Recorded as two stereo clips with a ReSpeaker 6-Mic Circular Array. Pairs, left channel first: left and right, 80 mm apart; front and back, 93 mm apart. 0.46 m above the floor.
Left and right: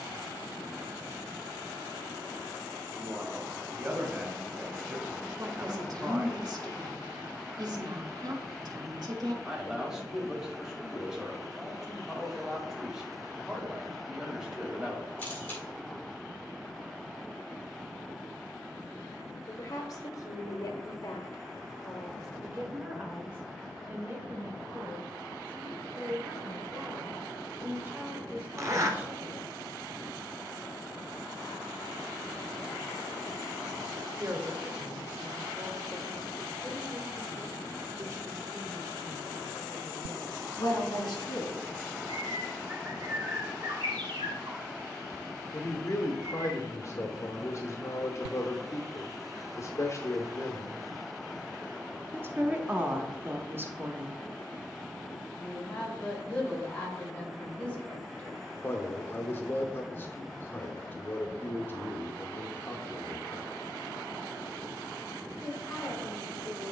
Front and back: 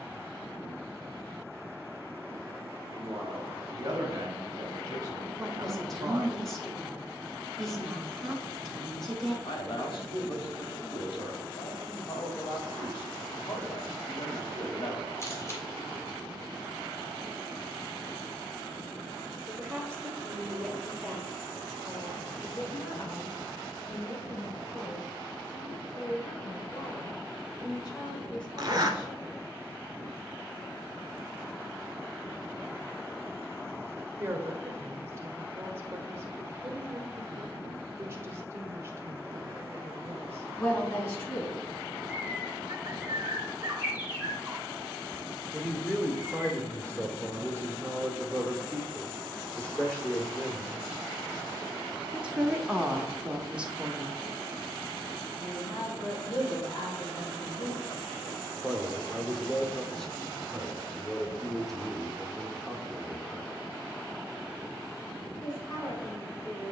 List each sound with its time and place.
2.9 s a man speaking: 140° right, 1.5 m
5.3 s a woman speaking: 85° right, 1.2 m
9.4 s a man speaking: 5° right, 1.9 m
15.2 s a camera shutter: 35° left, 1.6 m
19.5 s a woman speaking: 75° left, 1.0 m
22.4 s a woman speaking: 25° right, 1.4 m
28.6 s a zipper: 135° right, 1.0 m
34.2 s a woman speaking: 125° right, 1.2 m
40.6 s a woman speaking: 60° left, 3 m
42.1 s a bird: 110° right, 1.7 m
45.5 s a man speaking: 65° left, 0.9 m
52.1 s a woman speaking: 115° right, 0.8 m
55.3 s a woman speaking: 25° left, 2 m
58.6 s a man speaking: 80° left, 0.8 m
65.4 s a woman speaking: 35° left, 2 m